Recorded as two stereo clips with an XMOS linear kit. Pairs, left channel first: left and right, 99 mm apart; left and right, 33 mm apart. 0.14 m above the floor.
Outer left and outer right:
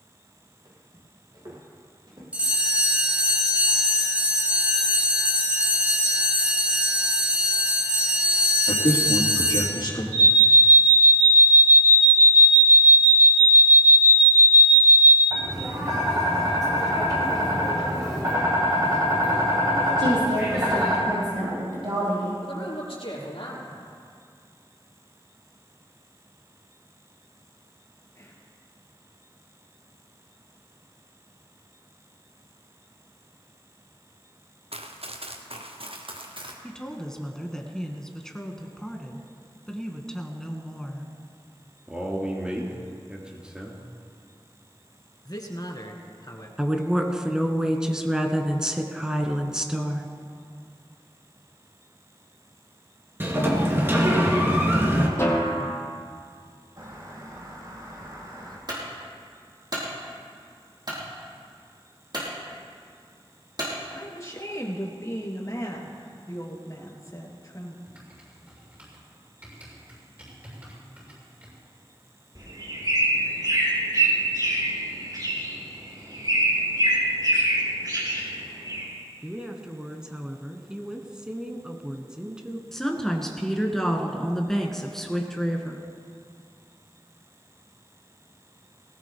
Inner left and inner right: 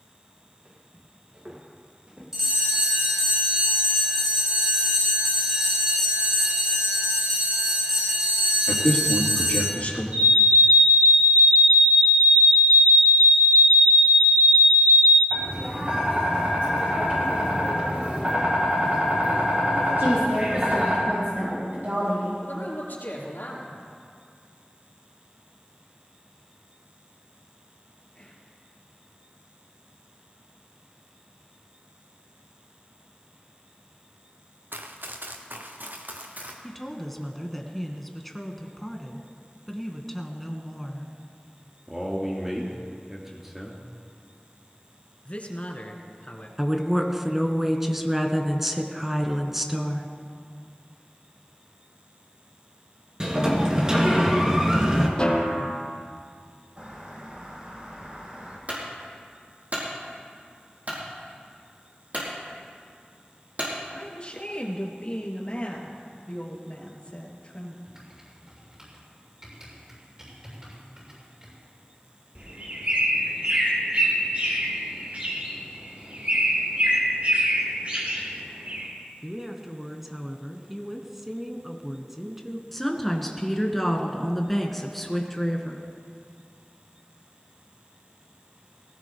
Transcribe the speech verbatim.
At this point, project the scope. He told his mother that he and his betrothed had parted, but he would tell no more. All we make, answered Sam. This matter, however... I would work for low wages rather than sit idle and starve. I'm ashamed of being a man, the old man said, trembling. Soon afterwards, however, he went singing upwards into... Sometimes Peter dawdled on the banks of Swift River.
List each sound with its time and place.
0.7 s footsteps: 45° right (ahead or behind), 6 m
2.3 s a bell: 15° right (ahead or behind), 3.5 m
8.7 s a man speaking: 50° left (ahead or behind), 3.5 m
10.1 s an alarm: 65° right (ahead or behind), 6 m
15.3 s tapping: 40° right (ahead or behind), 6.5 m
20.0 s a woman speaking: 60° right (ahead or behind), 4.5 m
22.4 s a man speaking: 65° left (ahead or behind), 4 m
28.1 s whispering: 30° left (ahead or behind), 2.5 m
34.7 s running footsteps: 85° right, 1.8 m; by 36.5 s 60° right (ahead or behind), 3 m
36.6 s a woman speaking: 5° left (ahead or behind), 1.5 m
41.9 s a man speaking: 10° right (ahead or behind), 3 m
45.2 s a man speaking: 45° left (ahead or behind), 1.7 m
46.6 s a woman speaking: 5° right (ahead or behind), 1.4 m
53.2 s a sliding door: 25° right (ahead or behind), 2 m
55.2 s a snare drum: 25° left (ahead or behind), 2.5 m
56.8 s a bird: 40° right (ahead or behind), 3.5 m
58.7 s a clunk: 45° right (ahead or behind), 5 m
63.9 s a woman speaking: 35° left (ahead or behind), 3 m
67.8 s typing on a keyboard: 15° right (ahead or behind), 7 m
72.3 s a bird: 40° right (ahead or behind), 4 m
79.2 s a woman speaking: 10° right (ahead or behind), 1.2 m
82.7 s a woman speaking: 5° left (ahead or behind), 1.7 m